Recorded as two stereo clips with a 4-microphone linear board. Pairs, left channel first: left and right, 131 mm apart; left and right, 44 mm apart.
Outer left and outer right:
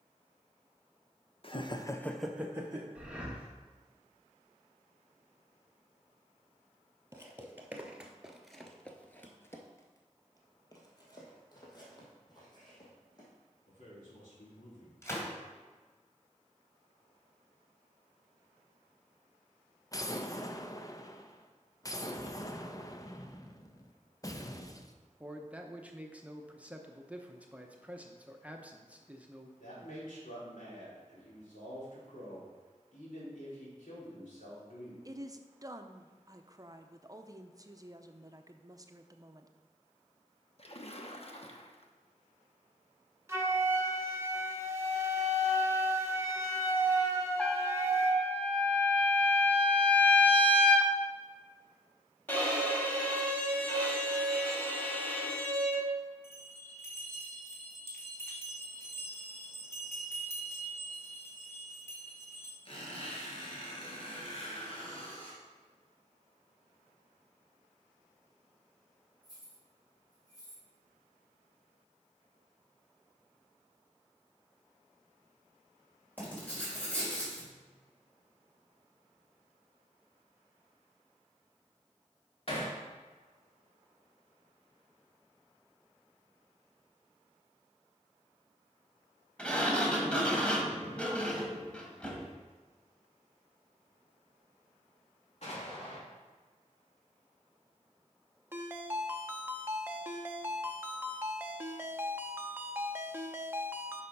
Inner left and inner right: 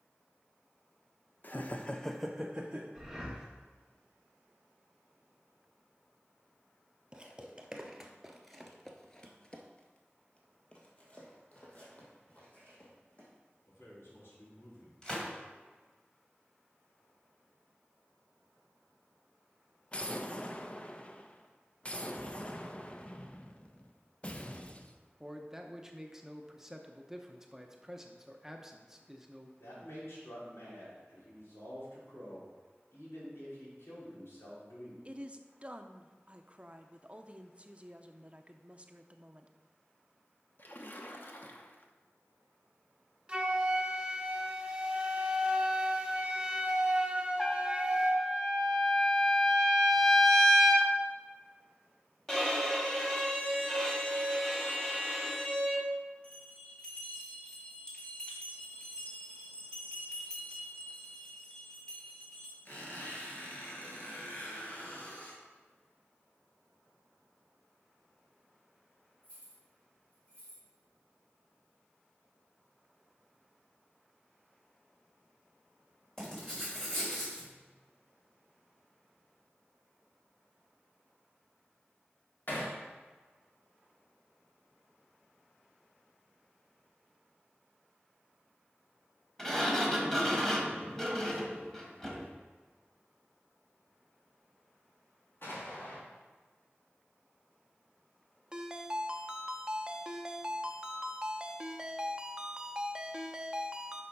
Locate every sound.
1.4 s laughter: 45° left (ahead or behind), 0.8 m; by 2.9 s 25° right (ahead or behind), 1.0 m
3.0 s breathing: 5° right (ahead or behind), 1.6 m
7.1 s footsteps: 20° right (ahead or behind), 1.6 m; by 13.3 s 35° left (ahead or behind), 3.5 m
13.7 s a man speaking: 75° left (ahead or behind), 3 m
15.0 s a gunshot: 20° left (ahead or behind), 2.0 m
19.9 s an explosion: 30° left (ahead or behind), 0.6 m
25.2 s a man speaking: 10° right (ahead or behind), 0.6 m
29.6 s a man speaking: 85° left, 3.5 m
35.0 s a woman speaking: 30° right (ahead or behind), 0.6 m
40.6 s a splash: 50° left (ahead or behind), 0.8 m
43.3 s a flute: 20° right (ahead or behind), 0.9 m
47.4 s a trumpet: 10° left (ahead or behind), 0.9 m
52.3 s a violin: 15° left (ahead or behind), 1.9 m
56.2 s a bell: 20° left (ahead or behind), 1.5 m
62.6 s a squeak: 45° left (ahead or behind), 3.5 m
69.2 s keys jangling: 35° left (ahead or behind), 3.5 m
76.2 s writing: 15° left (ahead or behind), 4 m
82.5 s hammering: 45° left (ahead or behind), 2 m
89.4 s a sliding door: 10° left (ahead or behind), 1.4 m
95.4 s an explosion: 60° left (ahead or behind), 2.5 m
98.5 s a ringtone: 20° right (ahead or behind), 0.6 m